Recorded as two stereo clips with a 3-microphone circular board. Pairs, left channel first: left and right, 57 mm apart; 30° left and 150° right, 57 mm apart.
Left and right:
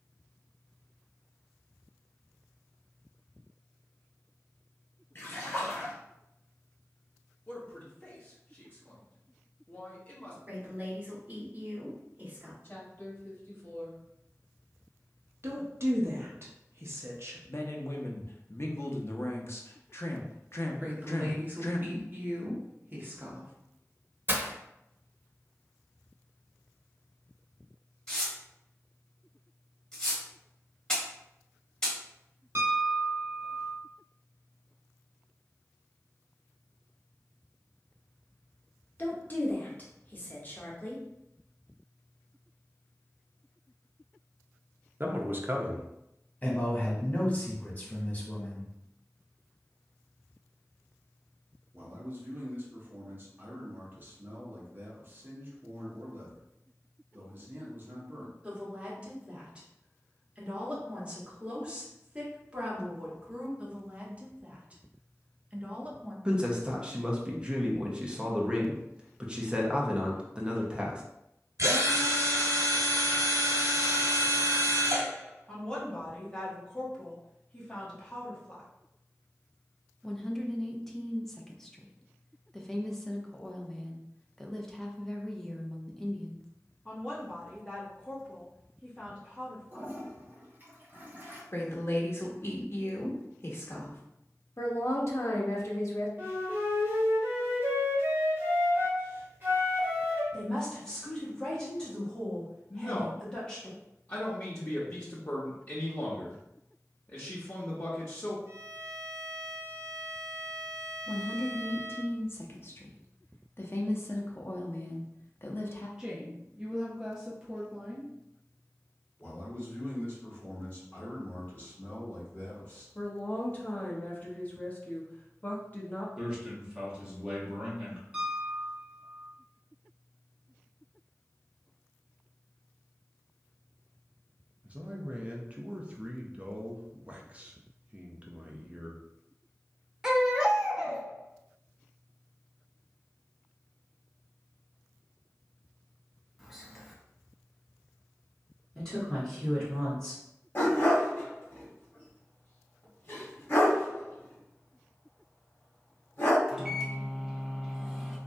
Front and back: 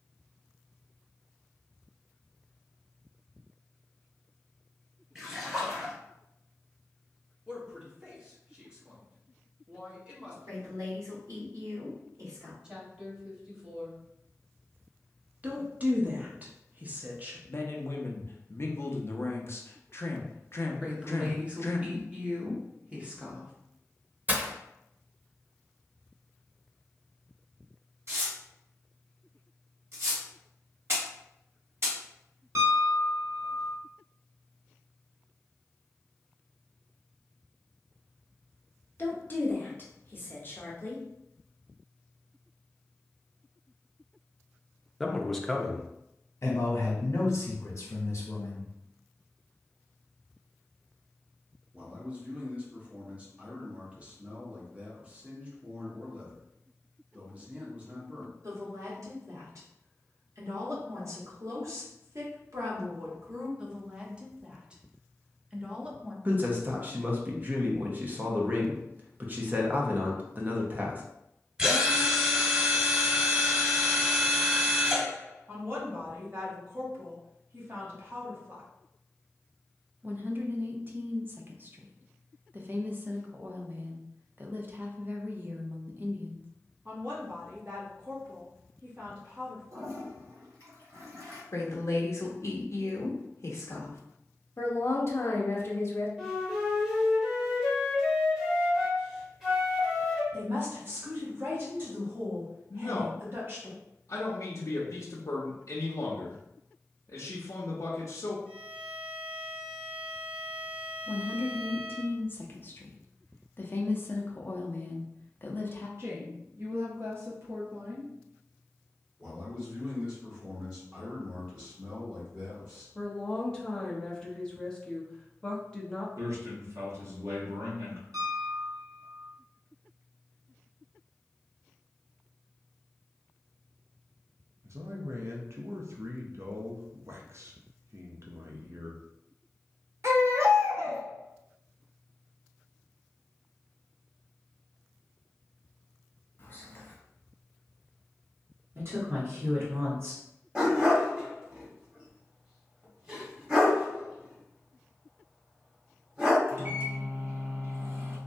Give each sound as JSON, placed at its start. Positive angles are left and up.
{"t": 5.2, "sound": "a splash", "azimuth_deg": 130, "distance_m": 1.7}
{"t": 7.5, "sound": "a man speaking", "azimuth_deg": 140, "distance_m": 1.3}
{"t": 10.5, "sound": "a woman speaking", "azimuth_deg": -155, "distance_m": 1.6}
{"t": 12.6, "sound": "a woman speaking", "azimuth_deg": 140, "distance_m": 1.8}
{"t": 15.4, "sound": "a woman speaking", "azimuth_deg": -95, "distance_m": 0.8}
{"t": 17.5, "sound": "a man speaking", "azimuth_deg": 60, "distance_m": 0.6}
{"t": 20.8, "sound": "a woman speaking", "azimuth_deg": -100, "distance_m": 1.1}
{"t": 24.3, "sound": "breaking glass", "azimuth_deg": -110, "distance_m": 0.7}
{"t": 28.1, "sound": "tearing paper", "azimuth_deg": 170, "distance_m": 1.9}
{"t": 32.5, "sound": "a piano", "azimuth_deg": -130, "distance_m": 1.2}
{"t": 39.0, "sound": "a woman speaking", "azimuth_deg": 55, "distance_m": 1.0}
{"t": 45.0, "sound": "a man speaking", "azimuth_deg": -55, "distance_m": 0.6}
{"t": 46.4, "sound": "a man speaking", "azimuth_deg": 40, "distance_m": 1.2}
{"t": 51.7, "sound": "a man speaking", "azimuth_deg": -100, "distance_m": 1.1}
{"t": 58.4, "sound": "a woman speaking", "azimuth_deg": -160, "distance_m": 1.6}
{"t": 63.6, "sound": "a woman speaking", "azimuth_deg": -105, "distance_m": 0.7}
{"t": 66.2, "sound": "a man speaking", "azimuth_deg": -145, "distance_m": 0.8}
{"t": 71.6, "sound": "a drill", "azimuth_deg": -75, "distance_m": 1.3}
{"t": 75.5, "sound": "a woman speaking", "azimuth_deg": 165, "distance_m": 1.3}
{"t": 80.0, "sound": "a woman speaking", "azimuth_deg": 170, "distance_m": 0.6}
{"t": 86.8, "sound": "a woman speaking", "azimuth_deg": 170, "distance_m": 1.5}
{"t": 89.7, "sound": "a toilet flushing", "azimuth_deg": -145, "distance_m": 1.6}
{"t": 91.5, "sound": "a woman speaking", "azimuth_deg": 55, "distance_m": 0.9}
{"t": 94.6, "sound": "a woman speaking", "azimuth_deg": 65, "distance_m": 0.8}
{"t": 96.2, "sound": "a flute", "azimuth_deg": -65, "distance_m": 1.0}
{"t": 100.3, "sound": "a woman speaking", "azimuth_deg": 165, "distance_m": 1.3}
{"t": 102.7, "sound": "a man speaking", "azimuth_deg": 45, "distance_m": 0.7}
{"t": 108.5, "sound": "a violin", "azimuth_deg": -90, "distance_m": 1.2}
{"t": 111.1, "sound": "a woman speaking", "azimuth_deg": 65, "distance_m": 0.7}
{"t": 116.0, "sound": "a woman speaking", "azimuth_deg": -165, "distance_m": 0.7}
{"t": 119.2, "sound": "a man speaking", "azimuth_deg": 155, "distance_m": 2.0}
{"t": 123.0, "sound": "a woman speaking", "azimuth_deg": 95, "distance_m": 0.8}
{"t": 126.2, "sound": "a man speaking", "azimuth_deg": -165, "distance_m": 1.5}
{"t": 128.1, "sound": "a piano", "azimuth_deg": -160, "distance_m": 1.2}
{"t": 134.6, "sound": "a man speaking", "azimuth_deg": -150, "distance_m": 0.6}
{"t": 140.0, "sound": "a baby crying", "azimuth_deg": -170, "distance_m": 0.7}
{"t": 146.4, "sound": "whispering", "azimuth_deg": -5, "distance_m": 1.0}
{"t": 148.8, "sound": "a woman speaking", "azimuth_deg": 170, "distance_m": 1.8}
{"t": 150.6, "sound": "a dog barking", "azimuth_deg": 140, "distance_m": 1.3}
{"t": 156.5, "sound": "a microwave", "azimuth_deg": -170, "distance_m": 0.8}